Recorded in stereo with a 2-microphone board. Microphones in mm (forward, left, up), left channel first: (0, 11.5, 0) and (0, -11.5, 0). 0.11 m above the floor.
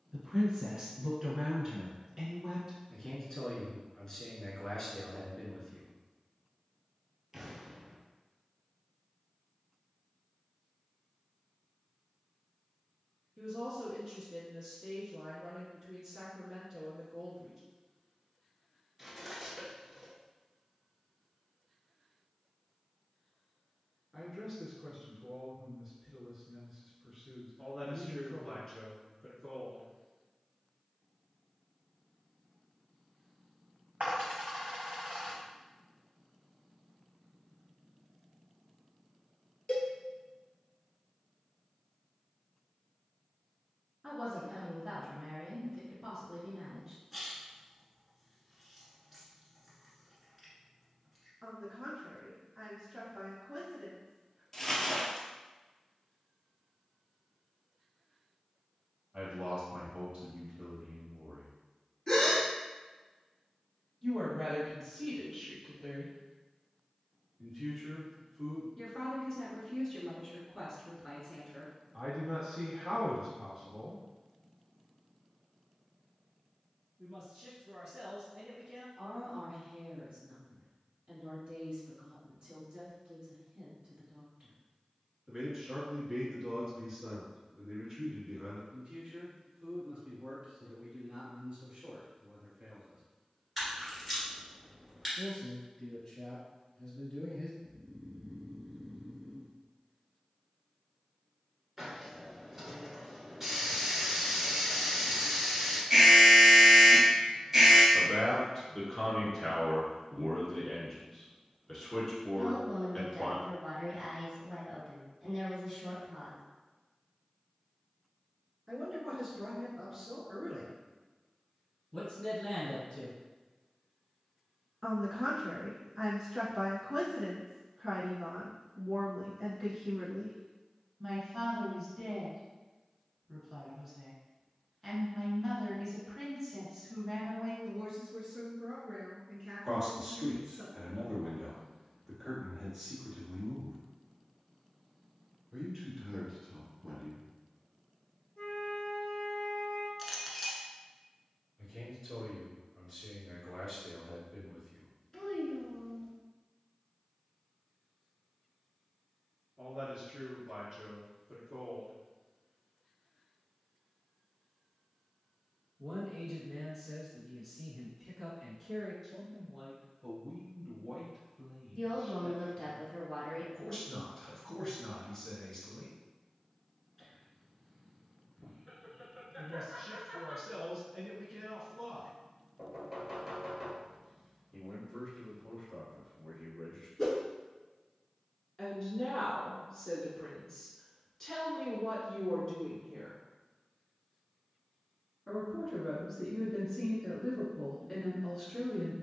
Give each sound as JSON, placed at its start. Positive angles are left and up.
{"t": 0.1, "sound": "a woman speaking", "side_deg": -20, "distance_m": 1.1}
{"t": 2.9, "sound": "a man speaking", "side_deg": 25, "distance_m": 1.1}
{"t": 7.3, "sound": "an explosion", "side_deg": -15, "distance_m": 0.7}
{"t": 13.4, "sound": "a woman speaking", "side_deg": -25, "distance_m": 1.6}
{"t": 19.0, "sound": "cutlery clinking", "side_deg": -15, "distance_m": 1.1}
{"t": 24.1, "sound": "a man speaking", "side_deg": -5, "distance_m": 1.3}
{"t": 27.6, "sound": "a man speaking", "side_deg": 20, "distance_m": 1.3}
{"t": 34.0, "sound": "a dropped coin", "side_deg": -85, "distance_m": 1.7}
{"t": 39.7, "sound": "a cowbell", "side_deg": 55, "distance_m": 1.0}
{"t": 44.0, "sound": "a woman speaking", "side_deg": -15, "distance_m": 1.2}
{"t": 47.1, "sound": "a splash", "side_deg": -5, "distance_m": 1.0}
{"t": 51.4, "sound": "a woman speaking", "side_deg": -25, "distance_m": 1.4}
{"t": 54.5, "sound": "crumpling", "side_deg": 20, "distance_m": 0.6}
{"t": 59.1, "sound": "a man speaking", "side_deg": -45, "distance_m": 1.8}
{"t": 62.1, "sound": "a gasp", "side_deg": 25, "distance_m": 0.9}
{"t": 64.0, "sound": "a woman speaking", "side_deg": -10, "distance_m": 1.6}
{"t": 67.4, "sound": "a man speaking", "side_deg": -15, "distance_m": 1.4}
{"t": 68.8, "sound": "a woman speaking", "side_deg": 20, "distance_m": 1.3}
{"t": 71.9, "sound": "a man speaking", "side_deg": -20, "distance_m": 1.6}
{"t": 77.0, "sound": "a man speaking", "side_deg": -35, "distance_m": 1.9}
{"t": 79.0, "sound": "a woman speaking", "side_deg": -50, "distance_m": 1.9}
{"t": 85.3, "sound": "a man speaking", "side_deg": -25, "distance_m": 1.5}
{"t": 88.7, "sound": "a man speaking", "side_deg": -50, "distance_m": 1.9}
{"t": 93.6, "sound": "a camera shutter", "side_deg": -5, "distance_m": 1.8}
{"t": 95.2, "sound": "a man speaking", "side_deg": 25, "distance_m": 1.6}
{"t": 97.6, "sound": "snoring", "side_deg": -10, "distance_m": 0.5}
{"t": 101.8, "sound": "a hiss", "side_deg": -15, "distance_m": 1.6}
{"t": 105.9, "sound": "an alarm", "side_deg": -20, "distance_m": 1.9}
{"t": 107.9, "sound": "a man speaking", "side_deg": 15, "distance_m": 1.1}
{"t": 112.3, "sound": "a woman speaking", "side_deg": -15, "distance_m": 1.9}
{"t": 118.7, "sound": "a man speaking", "side_deg": -5, "distance_m": 1.3}
{"t": 121.9, "sound": "a man speaking", "side_deg": 40, "distance_m": 1.9}
{"t": 124.8, "sound": "a woman speaking", "side_deg": -25, "distance_m": 1.1}
{"t": 131.0, "sound": "a man speaking", "side_deg": -15, "distance_m": 1.2}
{"t": 137.6, "sound": "a woman speaking", "side_deg": -25, "distance_m": 1.2}
{"t": 139.6, "sound": "a man speaking", "side_deg": -5, "distance_m": 1.4}
{"t": 145.5, "sound": "a man speaking", "side_deg": -20, "distance_m": 1.8}
{"t": 148.4, "sound": "a flute", "side_deg": 50, "distance_m": 0.9}
{"t": 150.0, "sound": "a clink", "side_deg": -5, "distance_m": 0.6}
{"t": 151.6, "sound": "a man speaking", "side_deg": -5, "distance_m": 1.8}
{"t": 155.1, "sound": "a child speaking", "side_deg": 25, "distance_m": 0.8}
{"t": 159.6, "sound": "a man speaking", "side_deg": -30, "distance_m": 1.5}
{"t": 165.8, "sound": "a man speaking", "side_deg": -5, "distance_m": 1.2}
{"t": 169.0, "sound": "a man speaking", "side_deg": -5, "distance_m": 1.9}
{"t": 171.8, "sound": "a woman speaking", "side_deg": 35, "distance_m": 1.6}
{"t": 173.5, "sound": "a man speaking", "side_deg": 20, "distance_m": 1.4}
{"t": 177.0, "sound": "laughter", "side_deg": 0, "distance_m": 1.1}
{"t": 179.4, "sound": "a man speaking", "side_deg": -20, "distance_m": 1.1}
{"t": 182.6, "sound": "knocking", "side_deg": -20, "distance_m": 1.5}
{"t": 184.5, "sound": "a man speaking", "side_deg": 20, "distance_m": 1.2}
{"t": 187.0, "sound": "a whoosh", "side_deg": 15, "distance_m": 1.2}
{"t": 188.6, "sound": "a woman speaking", "side_deg": 20, "distance_m": 1.6}
{"t": 195.3, "sound": "a woman speaking", "side_deg": 15, "distance_m": 1.5}